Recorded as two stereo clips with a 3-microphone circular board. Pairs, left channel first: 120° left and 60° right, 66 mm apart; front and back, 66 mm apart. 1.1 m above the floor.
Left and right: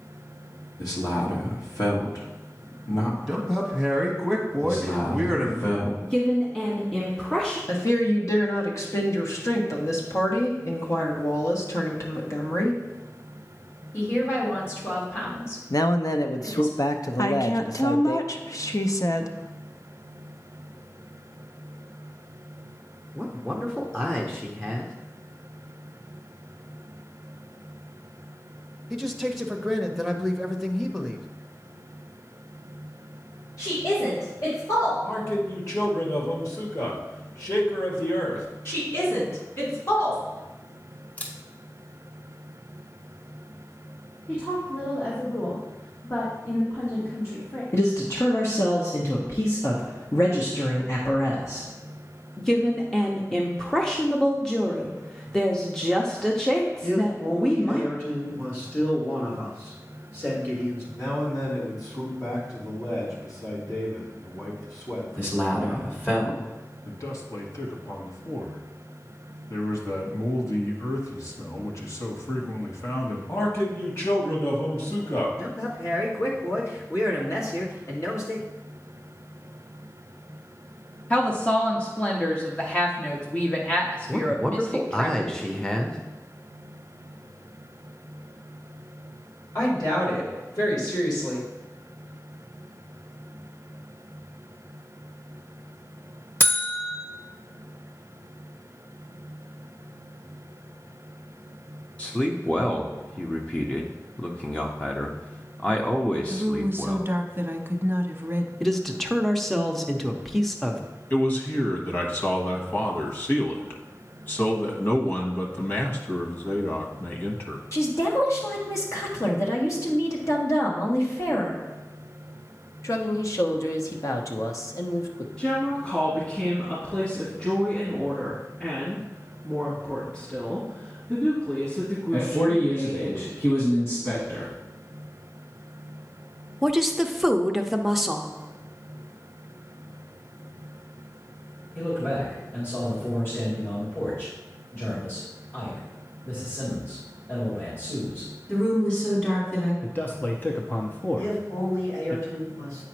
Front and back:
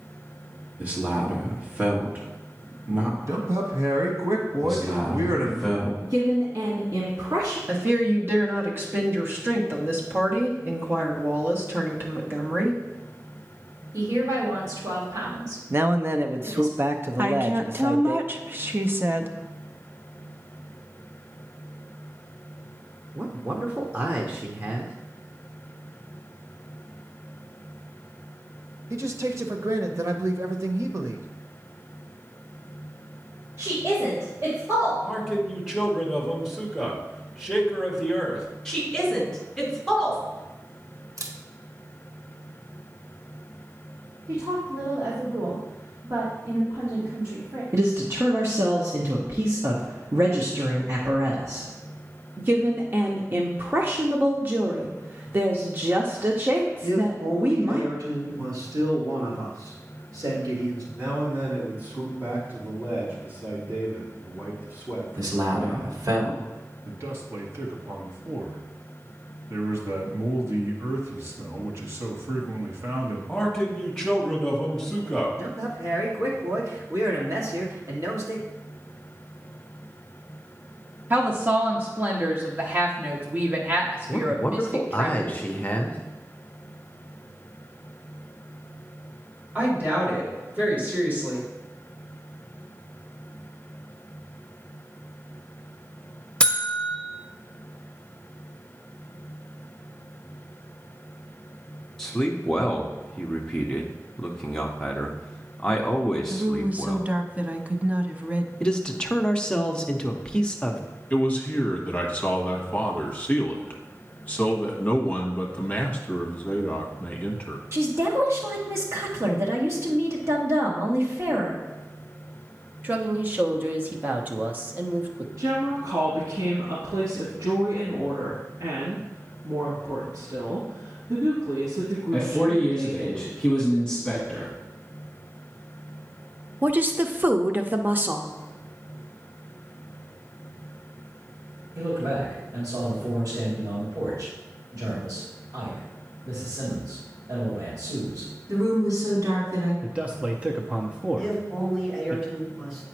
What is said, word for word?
It's louder, felt, not. Jump up, Harry, quick, boy. It's weird and felt. Given an impression. I fear you dare not expend your strength on this party, inquired Wallace, turning to Montgomery. He hereby wants twelve pounds. Now and then it would swoop back to the ledge. I can't tell much, she said. What wonderful eyes she had. He just takes it for granted that I believe everything he believed. She isn't. It's false. Hearken, you children of Umsuka, shaker of the earth. She isn't. It's false. We talk little as a rule, but in the pungent country phrase. It is to turn ourselves into a piece of registering apparatus. Given an impressionable jury, there's just a chance if that we might. Ayrton was still one of us, said Gideon. Now and then it would swoop back to the ledge beside David and wipe the sweat. This ladder fell. The dust lay thick upon the floor. There was that moldy, earthy smell which is so frequently found in. Hearken, you children of Umsuka. Jump up, Harry, quick, boy. We are in a mess here, and no mistake. How the solemn splendors of the half notes weave an atmosphere of mystic eyes she had. I doubt it, very seriously. Sleep well, he repeated, looking up at her. I always sleep well. The room was so dark that I could not have read. It is to turn ourselves into a piece of. It was here that I saw thy father seal it, so that no one but the master of Zadok may enter. She's devilish like Miss Cutler that I used to meet at Dum-Dum, only fairer. Shrugging his shoulders, he bowed to us and moved quickly. General Hall became a place of joy and order, and, more important still, the nucleus of the group. At forty years of age, he was an inspector. What is the food of the muscle? He looked back and saw the four standing on the porch. Jarvis, Ike, Missus Simmons, and old Aunt Suze. The room was so dark that I... The dust lay thick upon the floor. If only Ayrton was...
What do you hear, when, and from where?
0.8 s a man speaking: 120° left, 1.7 m
3.3 s a man speaking: 160° right, 1.4 m
4.6 s a man speaking: 90° left, 2 m
6.0 s a woman speaking: 165° right, 1.6 m
7.7 s a woman speaking: 135° left, 1.3 m
13.9 s a woman speaking: 165° left, 2 m
15.7 s a man speaking: 130° left, 0.5 m
17.2 s a woman speaking: 130° left, 0.6 m
23.1 s a man speaking: 165° right, 0.8 m
28.9 s a man speaking: 150° right, 0.8 m
33.6 s a woman speaking: 130° left, 3.5 m
35.0 s a man speaking: 95° left, 1.9 m
38.6 s a woman speaking: 90° left, 3.5 m
41.2 s a camera shutter: 175° right, 0.9 m
44.3 s a woman speaking: 155° left, 1.4 m
47.7 s a man speaking: 150° left, 0.9 m
52.4 s a woman speaking: 165° right, 0.7 m
56.8 s a man speaking: 175° left, 2.5 m
60.9 s a man speaking: 125° left, 3 m
65.2 s a man speaking: 175° left, 1.8 m
66.8 s a man speaking: 145° left, 1.4 m
73.3 s a man speaking: 90° left, 2.5 m
75.4 s a man speaking: 150° left, 1.9 m
81.1 s a woman speaking: 170° left, 0.7 m
84.1 s a man speaking: 50° left, 0.6 m
89.5 s a woman speaking: 120° left, 3.5 m
96.4 s a buzzer: 75° left, 0.9 m
102.0 s a man speaking: 80° left, 0.6 m
106.3 s a woman speaking: 115° right, 0.6 m
108.6 s a man speaking: 45° left, 0.6 m
111.1 s a man speaking: 65° left, 1.2 m
117.7 s a woman speaking: 145° left, 1.3 m
122.8 s a woman speaking: 125° left, 0.8 m
125.4 s a woman speaking: 170° right, 2.5 m
132.1 s a man speaking: 75° left, 1.8 m
136.6 s a woman speaking: 145° right, 0.6 m
141.8 s a man speaking: 170° left, 2.5 m
148.5 s a woman speaking: 175° left, 3.5 m
149.8 s a man speaking: 135° left, 0.6 m
151.2 s a man speaking: 95° left, 3.5 m